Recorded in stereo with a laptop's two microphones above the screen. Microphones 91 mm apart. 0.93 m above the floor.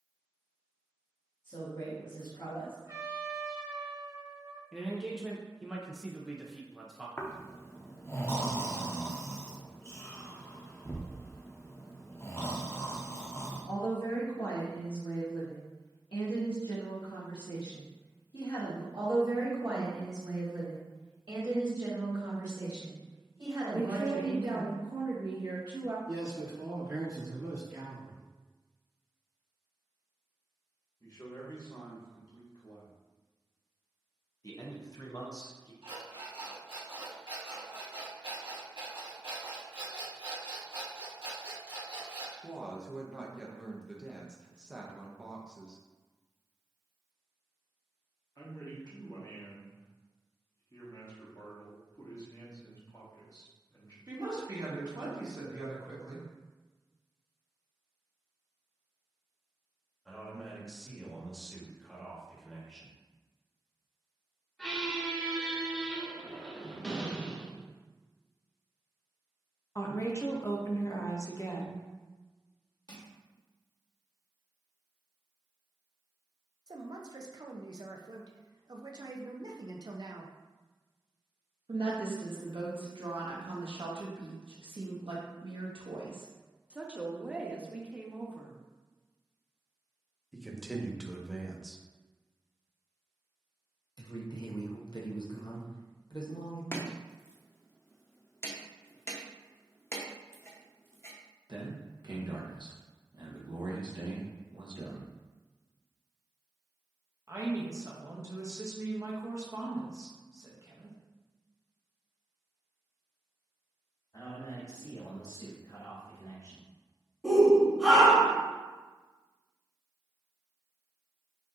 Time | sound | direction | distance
1.4 | a man speaking | 60° left (ahead or behind) | 1.6 m
2.9 | a trumpet | 30° right (ahead or behind) | 0.9 m
4.7 | a man speaking | 5° right (ahead or behind) | 0.6 m
7.2 | snoring | 25° left (ahead or behind) | 0.5 m
13.7 | a woman speaking | 70° left (ahead or behind) | 1.6 m
18.9 | a woman speaking | 55° right (ahead or behind) | 1.6 m
23.7 | a woman speaking | 55° right (ahead or behind) | 1.0 m
26.1 | a man speaking | 35° right (ahead or behind) | 1.6 m
31.0 | a man speaking | 55° left (ahead or behind) | 1.4 m
34.4 | a man speaking | 45° left (ahead or behind) | 0.7 m
35.8 | an alarm clock | 75° right (ahead or behind) | 1.4 m
42.4 | a woman speaking | 10° right (ahead or behind) | 0.8 m
48.4 | a man speaking | 40° left (ahead or behind) | 1.2 m
54.1 | a woman speaking | 45° right (ahead or behind) | 1.2 m
60.0 | a man speaking | centre (ahead or behind) | 1.2 m
64.6 | a squeak | 10° left (ahead or behind) | 1.0 m
69.8 | a woman speaking | 35° left (ahead or behind) | 0.8 m
72.9 | crushing | 50° left (ahead or behind) | 1.2 m
76.7 | a man speaking | 45° right (ahead or behind) | 0.6 m
81.7 | a woman speaking | 65° right (ahead or behind) | 1.3 m
86.7 | a woman speaking | 15° right (ahead or behind) | 0.9 m
90.3 | a man speaking | centre (ahead or behind) | 0.9 m
94.0 | a man speaking | 50° left (ahead or behind) | 0.7 m
96.7 | chopping | 30° left (ahead or behind) | 0.9 m
101.5 | a man speaking | 50° right (ahead or behind) | 0.9 m
107.3 | a woman speaking | 35° right (ahead or behind) | 0.8 m
114.1 | a man speaking | 60° left (ahead or behind) | 1.5 m
117.2 | a shout | 5° left (ahead or behind) | 1.0 m